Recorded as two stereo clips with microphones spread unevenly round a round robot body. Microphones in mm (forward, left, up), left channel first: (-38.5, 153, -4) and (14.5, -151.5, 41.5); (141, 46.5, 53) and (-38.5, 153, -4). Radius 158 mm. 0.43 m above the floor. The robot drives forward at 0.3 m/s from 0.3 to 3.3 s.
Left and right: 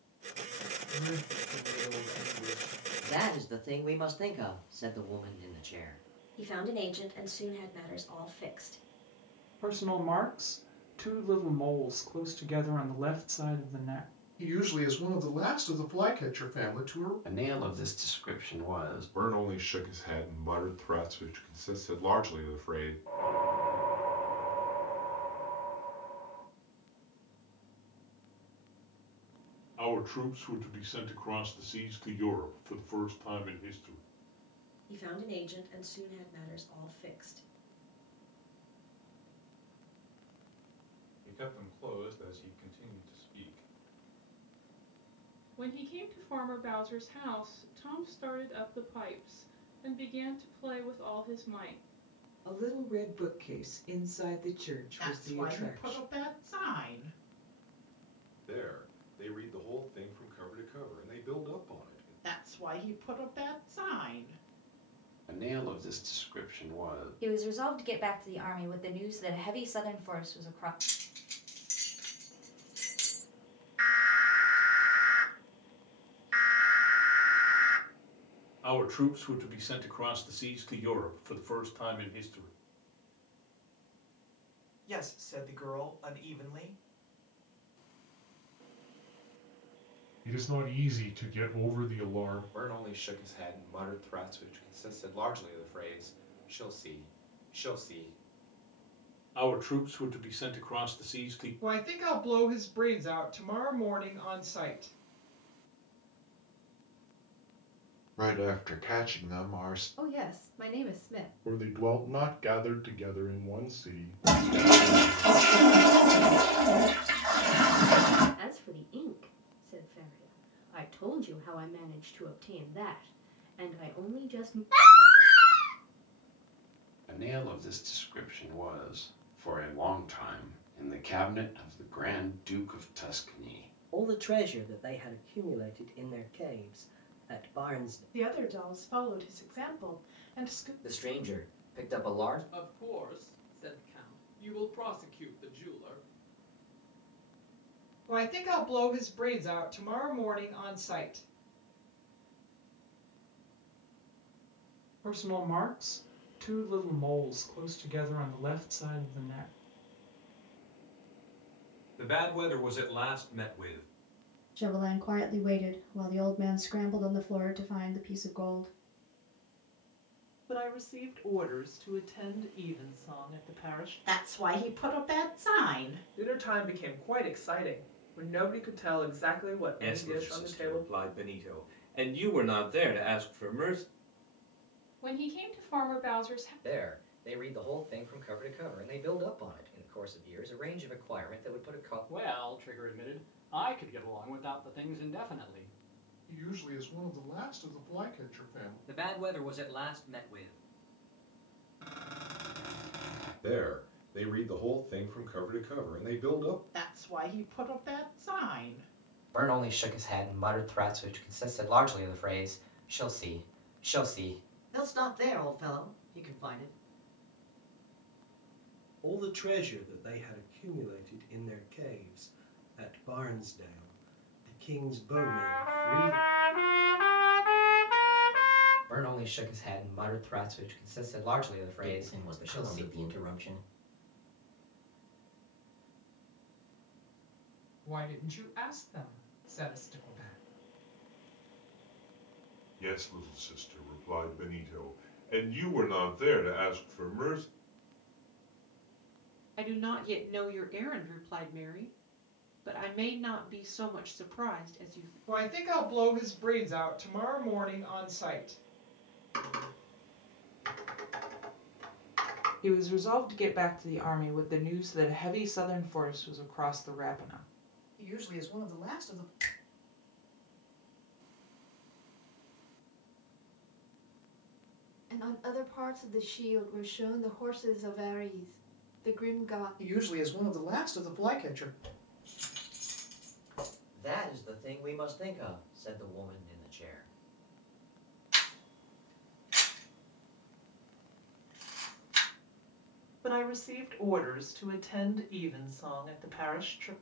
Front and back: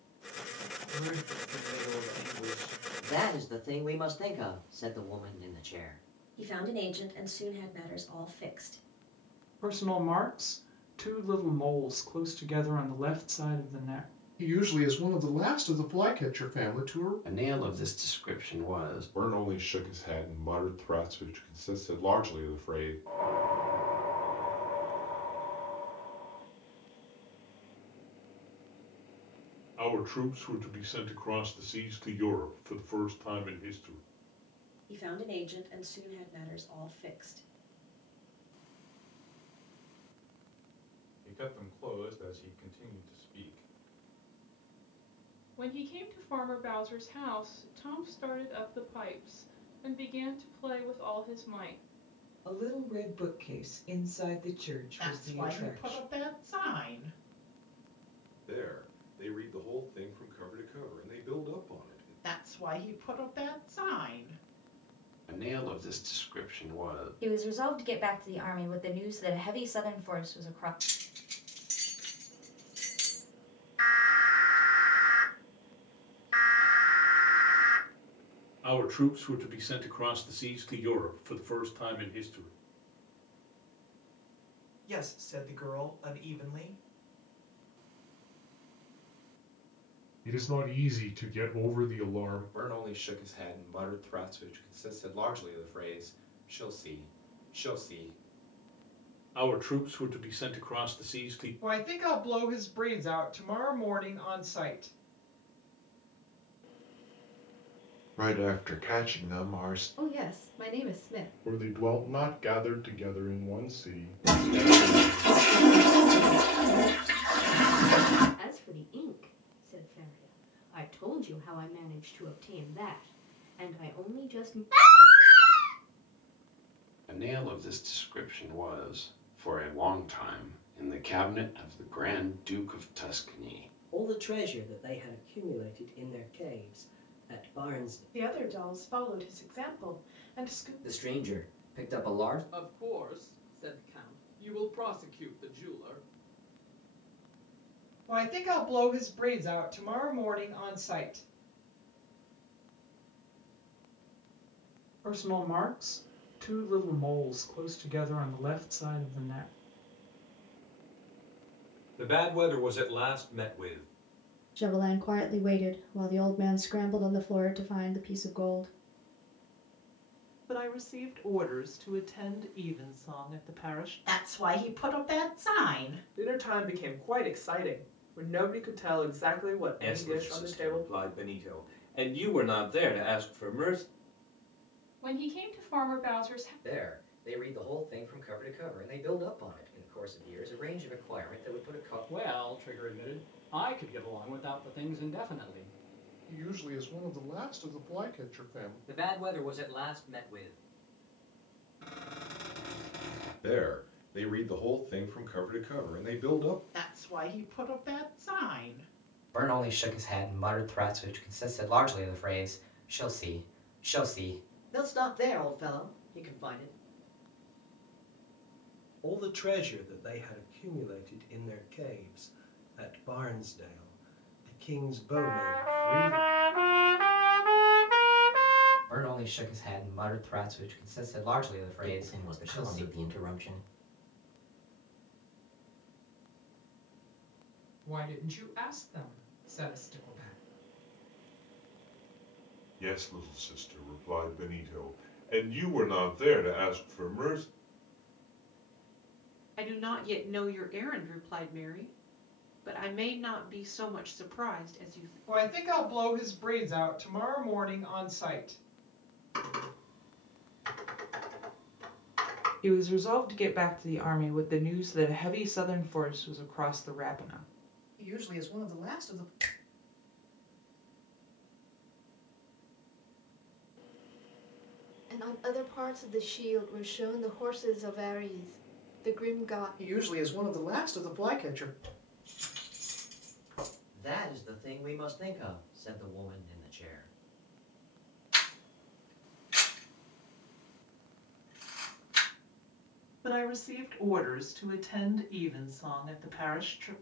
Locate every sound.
0.9 s a man speaking: 40° left, 1.9 m; by 2.8 s 55° left, 1.7 m
3.0 s a man speaking: 105° right, 0.8 m; by 6.0 s 120° right, 0.8 m
6.4 s a woman speaking: 135° left, 1.7 m
9.6 s a woman speaking: 175° right, 1.0 m
14.4 s a man speaking: 120° left, 1.4 m
17.2 s a man speaking: 165° left, 1.2 m
19.1 s a man speaking: 95° right, 1.0 m
23.1 s a whoosh: 140° left, 0.9 m
29.8 s a man speaking: 115° left, 1.0 m
34.9 s a woman speaking: 140° left, 1.4 m
41.2 s a man speaking: 160° right, 1.5 m
45.6 s a woman speaking: 20° right, 0.7 m
52.5 s a woman speaking: 95° right, 1.3 m
55.0 s a woman speaking: 140° left, 1.9 m
58.5 s a man speaking: 170° left, 1.2 m
62.2 s a woman speaking: 20° right, 0.7 m
65.3 s a man speaking: 160° right, 1.0 m
67.2 s a woman speaking: straight behind, 1.4 m
70.8 s keys jangling: 170° left, 1.0 m
73.8 s an alarm: 110° right, 0.9 m
78.6 s a man speaking: 170° left, 1.3 m
84.9 s a man speaking: 165° left, 1.7 m
90.2 s a man speaking: 60° right, 1.1 m
92.5 s a man speaking: 170° right, 1.4 m
99.3 s a man speaking: 110° left, 1.0 m
101.6 s a woman speaking: 140° right, 1.4 m
108.2 s a man speaking: 75° left, 0.8 m
110.0 s a woman speaking: 40° left, 0.7 m
111.5 s a man speaking: 165° right, 1.3 m
114.2 s a toilet flushing: 160° right, 0.9 m
118.4 s a woman speaking: 135° right, 1.5 m
124.7 s a baby crying: 150° left, 1.6 m
127.1 s a man speaking: 130° left, 1.3 m
133.9 s a man speaking: 80° right, 0.7 m
138.1 s a woman speaking: 145° right, 1.5 m
140.8 s a man speaking: straight behind, 1.6 m
142.5 s a woman speaking: 125° left, 1.0 m
148.1 s a woman speaking: 135° left, 2 m
155.0 s a woman speaking: 150° right, 1.4 m
162.0 s a man speaking: 135° left, 1.5 m
164.6 s a woman speaking: 40° left, 1.0 m
170.5 s a woman speaking: 90° left, 0.8 m
174.1 s a woman speaking: 95° right, 1.4 m
176.2 s a woman speaking: 110° left, 1.1 m
179.8 s a man speaking: 100° right, 1.0 m
185.0 s a woman speaking: 150° left, 1.5 m
186.6 s a man speaking: 150° right, 1.2 m
192.1 s a man speaking: 65° left, 0.8 m
196.3 s a man speaking: 105° left, 1.3 m
198.9 s a man speaking: 170° left, 0.9 m
201.8 s a squeak: 160° right, 0.7 m
203.4 s a man speaking: straight ahead, 0.8 m
206.7 s a woman speaking: 50° right, 0.8 m
209.3 s a man speaking: 160° right, 1.9 m
214.7 s a man speaking: 35° right, 1.3 m
219.0 s a man speaking: 85° right, 1.2 m
225.2 s a trumpet: 85° left, 1.2 m
228.9 s a man speaking: 150° right, 1.9 m
231.8 s a man speaking: 150° right, 1.6 m
237.8 s a woman speaking: 145° left, 2 m
242.8 s a man speaking: 80° left, 1.0 m
249.6 s a woman speaking: 160° right, 0.9 m
255.3 s a woman speaking: 130° right, 1.5 m
259.3 s typing on a keyboard: 145° right, 1.5 m
262.6 s a woman speaking: 80° left, 0.8 m
268.0 s a man speaking: 145° left, 2.0 m
269.4 s a finger snap: 110° left, 1.3 m
275.1 s a woman speaking: 75° left, 1.0 m
279.8 s a man speaking: 100° left, 1.2 m
281.8 s keys jangling: 145° left, 1.8 m
283.9 s a man speaking: 165° right, 1.8 m
288.3 s a camera shutter: 150° right, 1.4 m
293.2 s a woman speaking: 170° right, 1.4 m